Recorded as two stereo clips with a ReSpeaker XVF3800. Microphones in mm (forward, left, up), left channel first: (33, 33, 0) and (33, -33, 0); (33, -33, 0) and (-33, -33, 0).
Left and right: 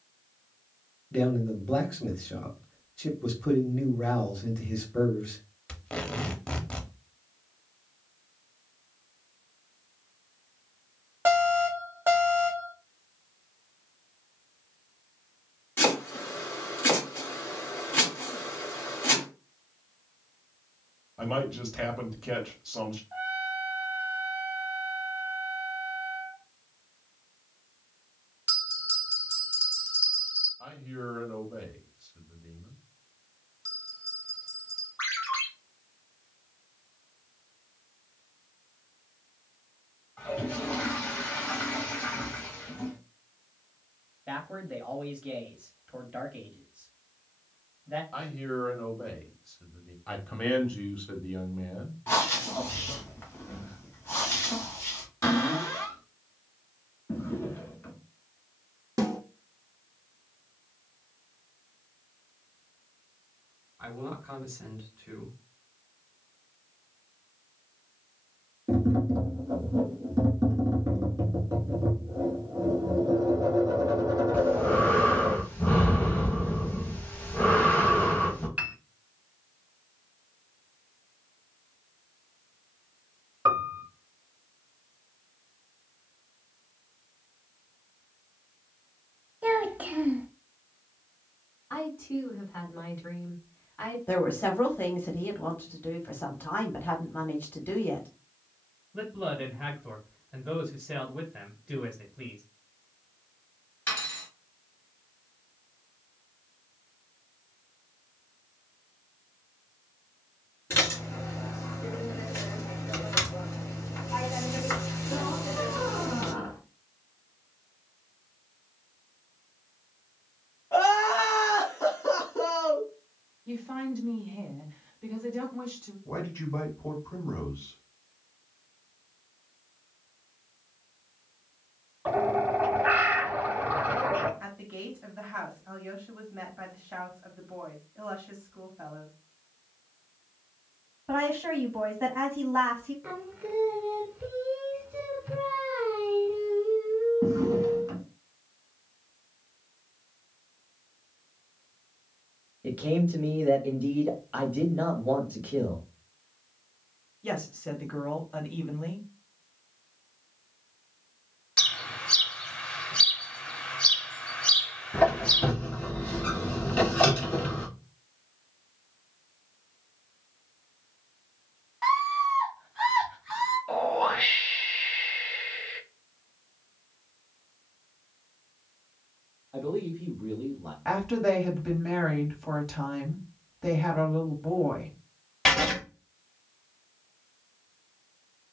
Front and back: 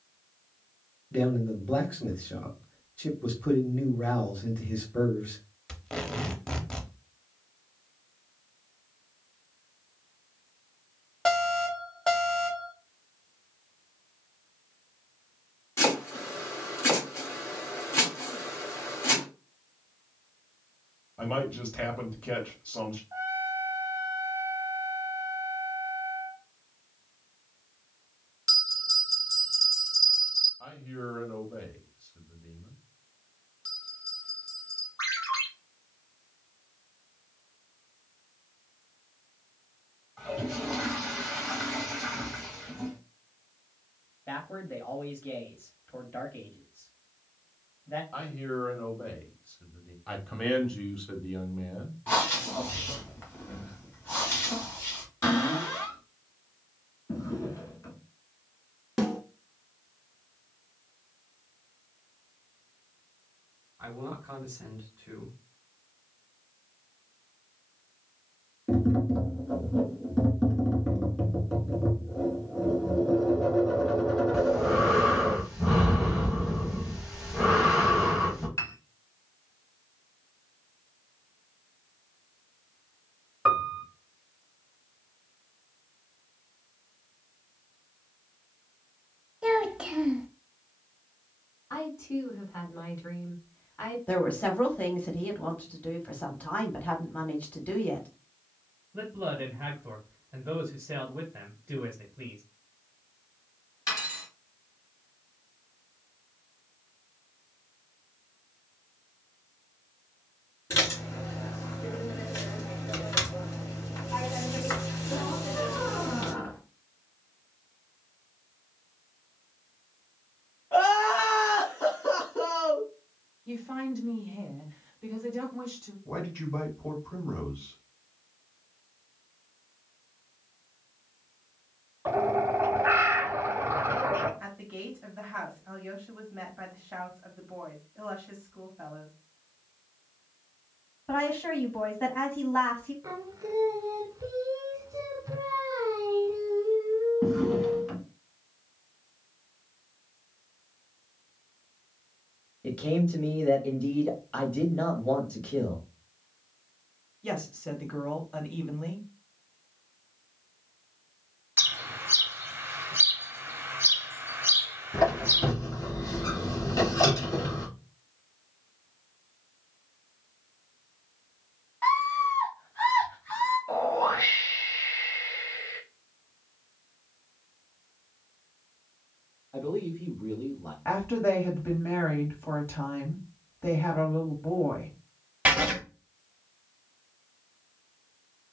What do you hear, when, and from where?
1.1 s a man speaking: 30° left, 1.1 m
5.7 s tape being pulled: 50° left, 0.6 m
11.2 s an alarm: 70° right, 1.3 m
15.8 s chopping: 35° left, 1.8 m
21.2 s a man speaking: 20° right, 1.1 m
23.1 s a trumpet: 145° right, 0.7 m
28.5 s a bell: 140° right, 1.9 m
30.6 s a man speaking: 35° right, 1.1 m
33.6 s a bell: 75° right, 1.1 m
35.0 s a ringtone: 30° left, 1.8 m
40.2 s a toilet flushing: 80° left, 1.6 m
44.3 s a man speaking: 30° right, 1.3 m
48.1 s a man speaking: 10° left, 1.1 m
50.1 s a man speaking: 55° left, 0.9 m
52.1 s breathing: 45° left, 1.6 m
55.2 s a cupboard door: 45° left, 2.5 m
57.1 s a drawer: 35° left, 1.1 m
59.0 s a snare drum: 95° right, 1.3 m
63.8 s a man speaking: 120° right, 2 m
68.7 s tapping: 85° right, 1.1 m
74.3 s breathing: 100° left, 1.3 m
78.6 s a piano: 25° right, 0.7 m
83.5 s a piano: 95° right, 2.0 m
89.4 s a child speaking: 120° right, 0.6 m
91.7 s a woman speaking: 40° left, 1.9 m
94.1 s a woman speaking: 50° left, 1.1 m
98.9 s a man speaking: 145° right, 1.1 m
103.9 s cutlery clinking: 30° left, 2.5 m
110.7 s dishes clattering: 40° left, 2 m
115.5 s a squeak: 60° left, 2.5 m
120.7 s crying: 50° left, 1.4 m
123.5 s a woman speaking: 120° right, 1.1 m
126.0 s a man speaking: 45° left, 1.9 m
132.1 s a bird: 140° right, 0.7 m
134.4 s a woman speaking: 135° right, 1.8 m
141.1 s a woman speaking: 55° right, 1.6 m
143.0 s singing: 150° right, 0.7 m
147.2 s a drawer: 90° right, 0.9 m
152.6 s a man speaking: 50° right, 1.1 m
157.2 s a man speaking: 50° left, 1.1 m
161.6 s a bird: 155° left, 0.7 m
164.9 s a squeak: 25° left, 1.4 m
171.8 s a scream: 10° right, 1.1 m
173.7 s a whoosh: 15° left, 0.8 m
179.5 s a man speaking: 40° right, 1.2 m
180.8 s a woman speaking: straight ahead, 1.3 m
185.4 s writing: 175° left, 1.0 m